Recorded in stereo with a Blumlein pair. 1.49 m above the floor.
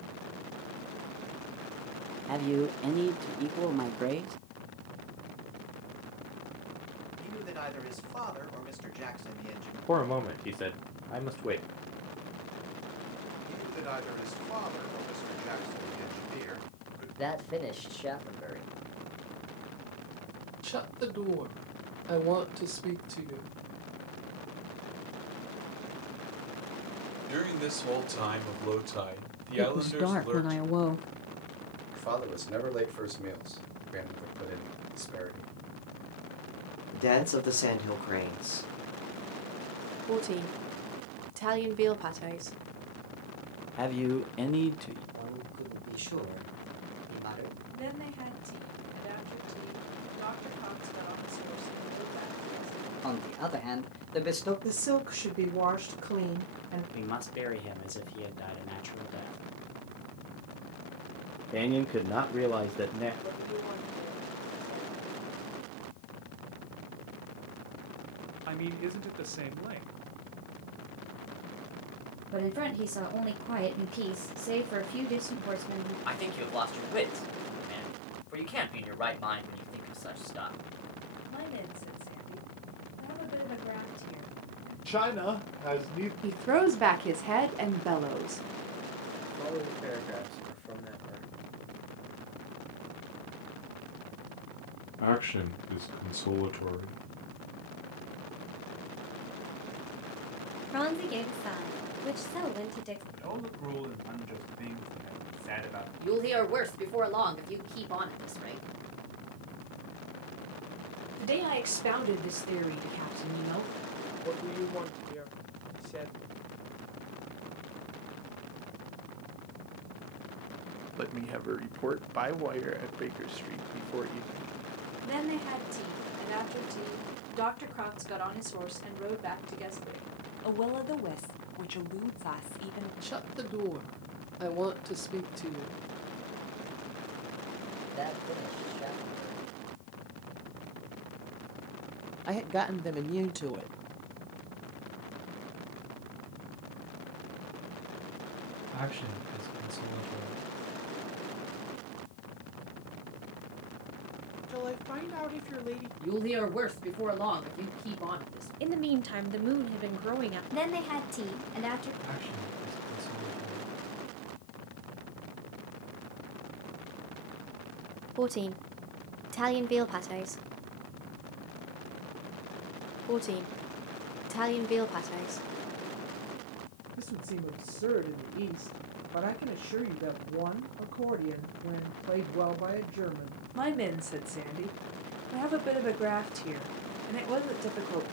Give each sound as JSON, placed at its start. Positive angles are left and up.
{"t": 2.3, "sound": "a man speaking", "azimuth_deg": -30, "distance_m": 0.6}
{"t": 7.2, "sound": "a man speaking", "azimuth_deg": -10, "distance_m": 1.9}
{"t": 9.9, "sound": "a man speaking", "azimuth_deg": 10, "distance_m": 0.8}
{"t": 13.5, "sound": "a man speaking", "azimuth_deg": -25, "distance_m": 2.5}
{"t": 17.2, "sound": "a man speaking", "azimuth_deg": 5, "distance_m": 1.2}
{"t": 20.6, "sound": "a woman speaking", "azimuth_deg": -40, "distance_m": 2.0}
{"t": 27.3, "sound": "a man speaking", "azimuth_deg": -25, "distance_m": 2.5}
{"t": 29.6, "sound": "a woman speaking", "azimuth_deg": 20, "distance_m": 0.7}
{"t": 31.9, "sound": "a man speaking", "azimuth_deg": -30, "distance_m": 2.5}
{"t": 36.9, "sound": "a man speaking", "azimuth_deg": 60, "distance_m": 1.0}
{"t": 40.1, "sound": "a woman speaking", "azimuth_deg": -45, "distance_m": 0.6}
{"t": 43.8, "sound": "a man speaking", "azimuth_deg": 20, "distance_m": 1.0}
{"t": 45.1, "sound": "a man speaking", "azimuth_deg": -65, "distance_m": 1.3}
{"t": 47.7, "sound": "a woman speaking", "azimuth_deg": -55, "distance_m": 1.7}
{"t": 53.0, "sound": "a man speaking", "azimuth_deg": 15, "distance_m": 1.7}
{"t": 54.6, "sound": "a woman speaking", "azimuth_deg": -50, "distance_m": 1.3}
{"t": 56.9, "sound": "a man speaking", "azimuth_deg": 50, "distance_m": 1.1}
{"t": 61.5, "sound": "a man speaking", "azimuth_deg": 5, "distance_m": 1.0}
{"t": 63.2, "sound": "a woman speaking", "azimuth_deg": 45, "distance_m": 1.2}
{"t": 68.5, "sound": "a man speaking", "azimuth_deg": -60, "distance_m": 0.6}
{"t": 72.3, "sound": "a woman speaking", "azimuth_deg": -35, "distance_m": 1.3}
{"t": 76.0, "sound": "a man speaking", "azimuth_deg": 20, "distance_m": 2.0}
{"t": 81.3, "sound": "a woman speaking", "azimuth_deg": 60, "distance_m": 1.4}
{"t": 84.8, "sound": "a man speaking", "azimuth_deg": 5, "distance_m": 1.5}
{"t": 86.2, "sound": "a woman speaking", "azimuth_deg": -35, "distance_m": 0.9}
{"t": 89.3, "sound": "a man speaking", "azimuth_deg": -10, "distance_m": 2.0}
{"t": 95.0, "sound": "a man speaking", "azimuth_deg": 65, "distance_m": 0.6}
{"t": 100.7, "sound": "a woman speaking", "azimuth_deg": 10, "distance_m": 1.8}
{"t": 103.1, "sound": "a man speaking", "azimuth_deg": -30, "distance_m": 2.5}
{"t": 106.0, "sound": "a woman speaking", "azimuth_deg": -40, "distance_m": 1.7}
{"t": 111.2, "sound": "a woman speaking", "azimuth_deg": -65, "distance_m": 1.5}
{"t": 114.2, "sound": "a woman speaking", "azimuth_deg": 5, "distance_m": 1.0}
{"t": 121.0, "sound": "a man speaking", "azimuth_deg": -30, "distance_m": 0.6}
{"t": 125.0, "sound": "a woman speaking", "azimuth_deg": -40, "distance_m": 1.8}
{"t": 130.4, "sound": "a woman speaking", "azimuth_deg": 55, "distance_m": 0.7}
{"t": 133.0, "sound": "a woman speaking", "azimuth_deg": -5, "distance_m": 1.2}
{"t": 137.9, "sound": "a man speaking", "azimuth_deg": -30, "distance_m": 2.5}
{"t": 142.3, "sound": "a woman speaking", "azimuth_deg": -10, "distance_m": 0.5}
{"t": 148.7, "sound": "a man speaking", "azimuth_deg": -30, "distance_m": 2.5}
{"t": 154.5, "sound": "a woman speaking", "azimuth_deg": 20, "distance_m": 1.3}
{"t": 156.0, "sound": "a woman speaking", "azimuth_deg": -15, "distance_m": 1.6}
{"t": 158.6, "sound": "a woman speaking", "azimuth_deg": -50, "distance_m": 0.5}
{"t": 160.5, "sound": "a woman speaking", "azimuth_deg": 10, "distance_m": 1.6}
{"t": 162.0, "sound": "a man speaking", "azimuth_deg": -35, "distance_m": 2.5}
{"t": 168.2, "sound": "a woman speaking", "azimuth_deg": -20, "distance_m": 0.6}
{"t": 173.1, "sound": "a woman speaking", "azimuth_deg": 25, "distance_m": 0.9}
{"t": 177.0, "sound": "a woman speaking", "azimuth_deg": -60, "distance_m": 0.6}
{"t": 183.6, "sound": "a woman speaking", "azimuth_deg": -25, "distance_m": 1.5}